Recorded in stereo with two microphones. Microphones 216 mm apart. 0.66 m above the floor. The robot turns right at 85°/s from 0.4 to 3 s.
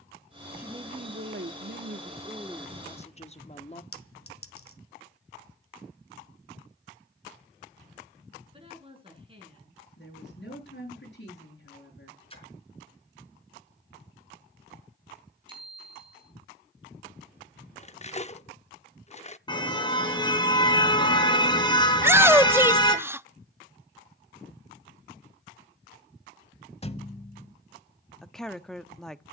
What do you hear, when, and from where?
0.6 s a woman speaking: 170° right, 1.2 m; by 3.8 s 35° left, 1.2 m
3.9 s a clink: 85° left, 1.4 m
8.5 s a woman speaking: 25° right (ahead or behind), 6.5 m
10.0 s a woman speaking: 55° left (ahead or behind), 8.5 m
12.3 s a splash: 25° left (ahead or behind), 4.5 m
15.5 s a bicycle bell: 20° right (ahead or behind), 4 m
17.8 s cutlery clinking: 30° left (ahead or behind), 0.6 m
19.5 s a car horn: 20° left (ahead or behind), 3.5 m
21.9 s a shout: 10° right (ahead or behind), 0.5 m
26.8 s a thud: 30° left (ahead or behind), 0.8 m
28.2 s a woman speaking: centre (ahead or behind), 1.0 m